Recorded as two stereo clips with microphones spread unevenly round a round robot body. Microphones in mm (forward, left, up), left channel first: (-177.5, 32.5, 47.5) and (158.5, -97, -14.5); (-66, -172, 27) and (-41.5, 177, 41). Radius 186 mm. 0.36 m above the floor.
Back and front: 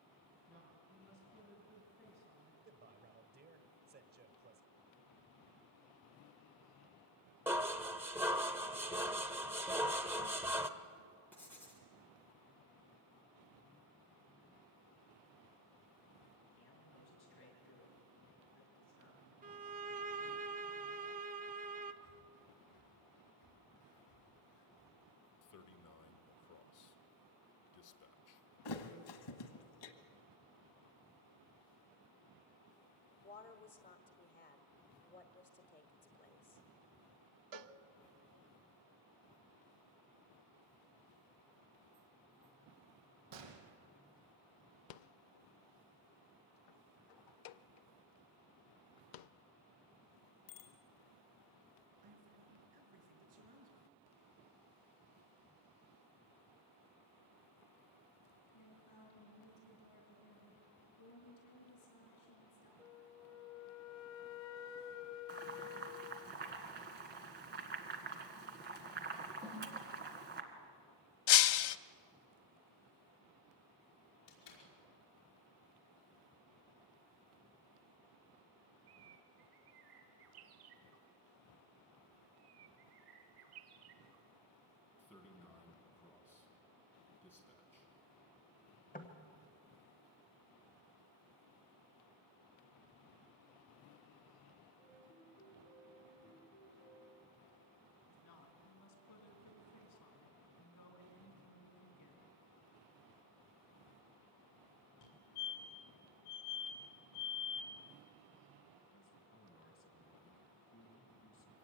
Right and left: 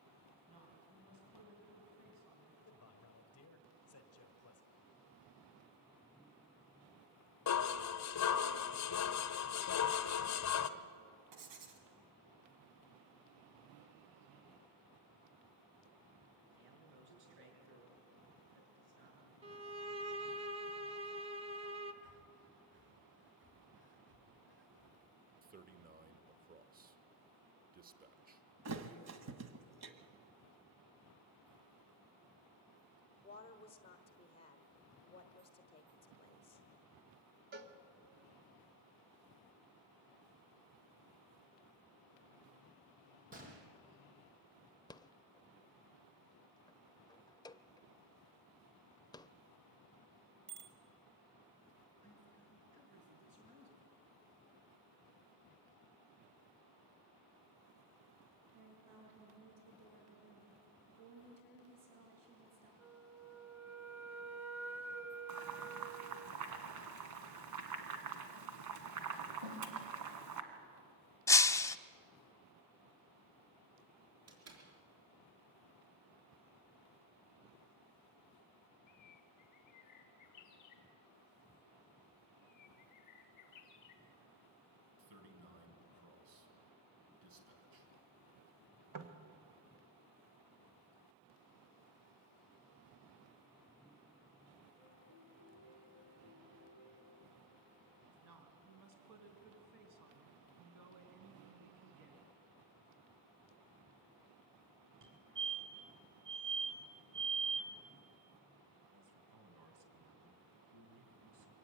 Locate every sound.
0.3 s a woman speaking: 45° left, 4 m
2.6 s a man speaking: 65° right, 1.4 m
7.5 s dishes clattering: 95° right, 1.0 m
11.3 s writing: 70° left, 3 m
16.5 s a man speaking: 100° left, 7 m
19.4 s a violin: 20° left, 0.9 m
22.0 s breathing: 130° left, 1.8 m
25.4 s a man speaking: 140° left, 1.1 m
28.6 s a thud: 130° left, 1.6 m
33.2 s a woman speaking: 150° right, 1.2 m
37.5 s a cowbell: 20° left, 0.6 m
43.3 s a gunshot: 15° left, 2.5 m
44.9 s a rattle: 170° right, 0.5 m
50.5 s a bicycle bell: 145° left, 2.5 m
52.0 s a man speaking: 15° left, 5.5 m
58.5 s a woman speaking: 115° left, 8 m
62.8 s a flute: 170° left, 1.0 m
65.3 s boiling: 45° left, 1.8 m
69.4 s a snare drum: 55° left, 8 m
71.3 s breaking glass: 175° right, 0.7 m
74.3 s a door slam: 135° left, 5 m
78.9 s a bird: 50° right, 1.7 m
85.0 s a man speaking: 70° left, 3.5 m
88.9 s knocking: 85° left, 1.5 m
94.8 s a piano: 80° left, 10 m
98.1 s a woman speaking: 120° left, 3.5 m
105.0 s a fire alarm: 135° left, 5.5 m
108.9 s a man speaking: 100° left, 3 m